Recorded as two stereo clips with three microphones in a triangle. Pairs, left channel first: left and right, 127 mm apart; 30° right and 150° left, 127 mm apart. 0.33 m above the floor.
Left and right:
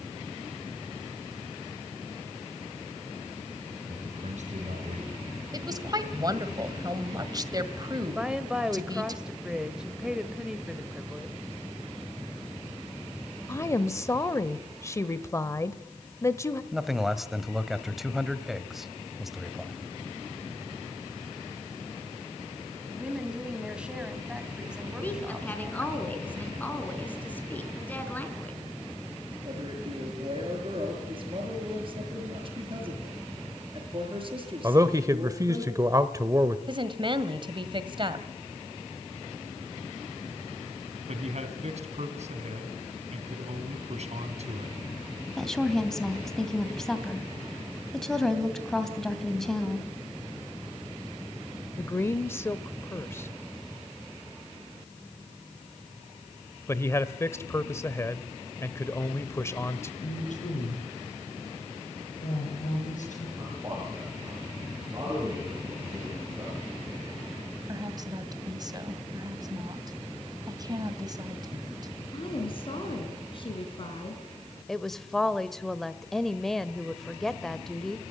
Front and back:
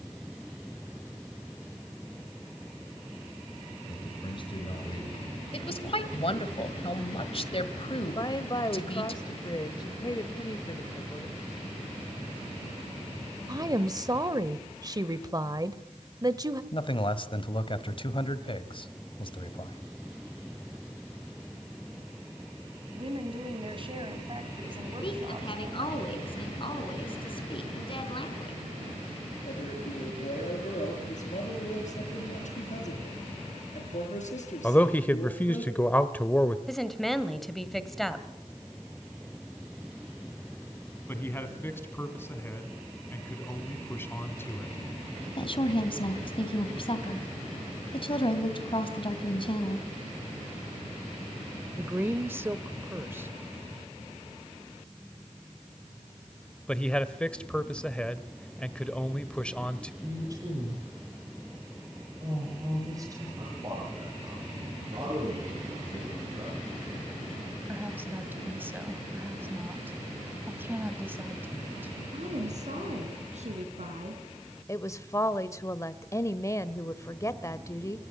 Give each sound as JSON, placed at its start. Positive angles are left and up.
{"t": 3.9, "sound": "a man speaking", "azimuth_deg": -75, "distance_m": 5.5}
{"t": 5.5, "sound": "a woman speaking", "azimuth_deg": -45, "distance_m": 1.6}
{"t": 8.2, "sound": "a woman speaking", "azimuth_deg": -10, "distance_m": 1.1}
{"t": 13.5, "sound": "a woman speaking", "azimuth_deg": 130, "distance_m": 1.1}
{"t": 16.7, "sound": "a man speaking", "azimuth_deg": -5, "distance_m": 1.4}
{"t": 22.9, "sound": "a woman speaking", "azimuth_deg": -170, "distance_m": 2.5}
{"t": 25.0, "sound": "a woman speaking", "azimuth_deg": 15, "distance_m": 3.0}
{"t": 29.4, "sound": "a man speaking", "azimuth_deg": -45, "distance_m": 6.5}
{"t": 34.6, "sound": "a man speaking", "azimuth_deg": -90, "distance_m": 0.9}
{"t": 36.7, "sound": "a woman speaking", "azimuth_deg": -120, "distance_m": 1.8}
{"t": 41.1, "sound": "a man speaking", "azimuth_deg": -100, "distance_m": 2.5}
{"t": 45.4, "sound": "a woman speaking", "azimuth_deg": 5, "distance_m": 2.5}
{"t": 51.8, "sound": "a woman speaking", "azimuth_deg": 115, "distance_m": 0.9}
{"t": 56.7, "sound": "a man speaking", "azimuth_deg": 45, "distance_m": 1.2}
{"t": 60.0, "sound": "a woman speaking", "azimuth_deg": 85, "distance_m": 7.5}
{"t": 63.4, "sound": "a man speaking", "azimuth_deg": -160, "distance_m": 9.5}
{"t": 67.7, "sound": "a woman speaking", "azimuth_deg": -140, "distance_m": 1.9}
{"t": 72.1, "sound": "a woman speaking", "azimuth_deg": 135, "distance_m": 4.5}
{"t": 74.7, "sound": "a woman speaking", "azimuth_deg": 5, "distance_m": 1.0}